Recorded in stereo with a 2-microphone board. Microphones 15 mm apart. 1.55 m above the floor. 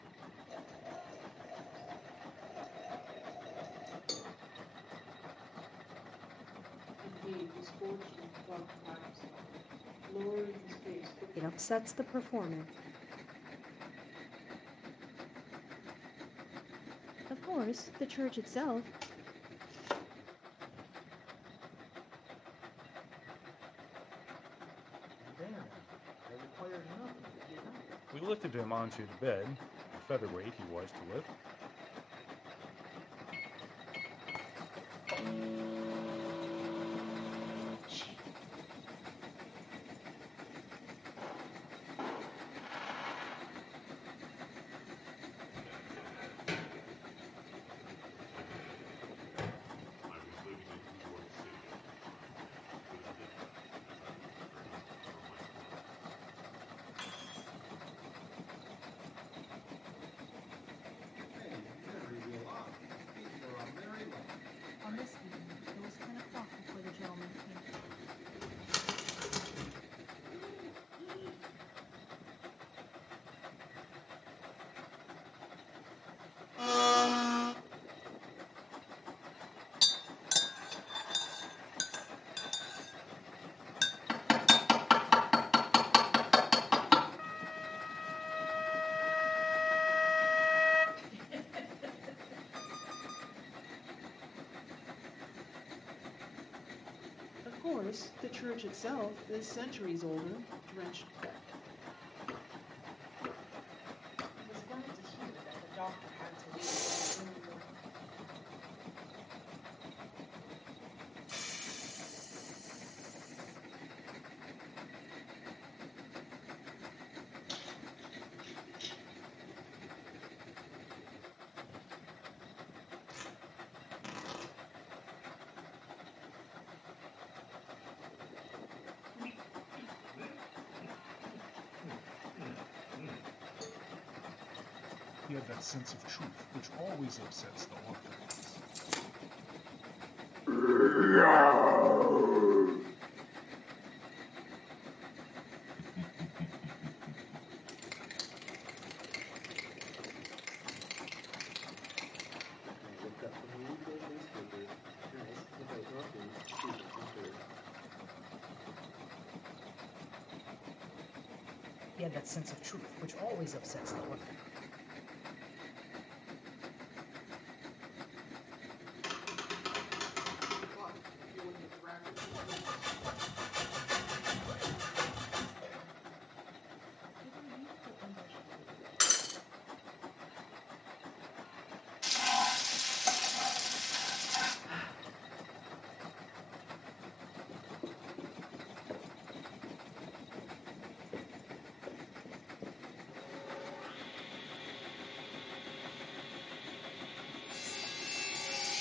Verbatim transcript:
Indeed, this coaching thought mindset, lowering the stakes It quickly. upsets the performer. Of course, the church itself, Damn, I required nothing to get out. We lifted him onto the bed, a featherweight he was to lift. Shit. I was living in New York City at the time, visiting an American friend from my club. Hey, you never reveal us. Think you're on married life. On this evening, it was ten o'clock before the gentleman came to church. Of course, the church itself is centuries older, drenched. He was glad to hear that the doctor had to leave in the early morning. He had that sense of truth which always upsets the authorities. I kind of look up from a legal newspaper as, without knocking, Susan entered. He had that sense of truth which always upsets the orthodox. Fuck, feeling the drafted situation. With our beautiful English native girl.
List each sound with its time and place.
0.5 s boiling: 70° right (ahead or behind), 6 m
4.1 s a cowbell: centre (ahead or behind), 1.3 m
7.0 s a woman speaking: 70° right (ahead or behind), 4 m
11.4 s a woman speaking: 45° left (ahead or behind), 0.6 m
17.3 s a woman speaking: 25° right (ahead or behind), 0.7 m
19.0 s chopping: 15° left (ahead or behind), 0.9 m
25.2 s a man speaking: 15° right (ahead or behind), 1.4 m
28.1 s a man speaking: 5° right (ahead or behind), 0.6 m
33.3 s a microwave: 75° right (ahead or behind), 1.4 m
37.9 s whispering: 65° right (ahead or behind), 6 m
41.2 s a pop: 65° right (ahead or behind), 3.5 m
45.5 s a cupboard door: 55° right (ahead or behind), 1.2 m
50.1 s a man speaking: 70° right (ahead or behind), 4 m
57.0 s cutlery clinking: 65° right (ahead or behind), 3.5 m
61.4 s a man speaking: 25° right (ahead or behind), 4.5 m
64.8 s a woman speaking: 60° left (ahead or behind), 1.1 m
67.7 s a cupboard door: 55° right (ahead or behind), 1.7 m
70.2 s breathing: 70° right (ahead or behind), 8.5 m
76.6 s a blender: 35° right (ahead or behind), 0.7 m
79.8 s tapping: 20° right (ahead or behind), 1.0 m
84.1 s hammering: 45° right (ahead or behind), 2.5 m
87.2 s a flute: 20° left (ahead or behind), 0.8 m
91.0 s a giggle: 50° right (ahead or behind), 7 m
92.5 s an alarm clock: 50° right (ahead or behind), 3 m
97.5 s a woman speaking: 20° left (ahead or behind), 1.3 m
101.2 s chopping: 30° right (ahead or behind), 6.5 m
104.4 s a woman speaking: 30° right (ahead or behind), 4 m
106.6 s a hiss: 65° right (ahead or behind), 1.6 m
111.3 s a hiss: 55° left (ahead or behind), 0.9 m
117.5 s keys jangling: 30° right (ahead or behind), 4.5 m
123.1 s tearing paper: 60° right (ahead or behind), 3 m
129.2 s a squeak: 75° right (ahead or behind), 3 m
133.6 s a cowbell: 60° right (ahead or behind), 1.8 m
135.3 s a man speaking: 5° right (ahead or behind), 0.7 m
138.3 s keys jangling: 50° right (ahead or behind), 3 m
140.5 s a scream: 25° right (ahead or behind), 1.1 m
145.8 s laughter: 75° left (ahead or behind), 0.6 m
147.7 s a finger snap: 75° right (ahead or behind), 2.5 m
152.7 s a man speaking: centre (ahead or behind), 2 m
156.4 s a splash: 70° left (ahead or behind), 0.6 m
162.0 s a man speaking: 30° right (ahead or behind), 0.9 m
163.5 s a whoosh: 65° right (ahead or behind), 6.5 m
169.0 s tapping: 30° right (ahead or behind), 2.5 m
170.8 s a woman speaking: 70° right (ahead or behind), 4 m
172.2 s sawing: 30° right (ahead or behind), 4 m
175.6 s a cough: 70° right (ahead or behind), 8.5 m
177.2 s a woman speaking: 70° right (ahead or behind), 1.8 m
179.0 s breaking glass: 40° right (ahead or behind), 2.5 m
182.0 s frying: 25° right (ahead or behind), 2 m
184.7 s a gasp: 55° right (ahead or behind), 3 m
187.5 s footsteps: 15° right (ahead or behind), 2 m; by 192.7 s 45° right (ahead or behind), 2.5 m
193.1 s sawing: 85° right, 2 m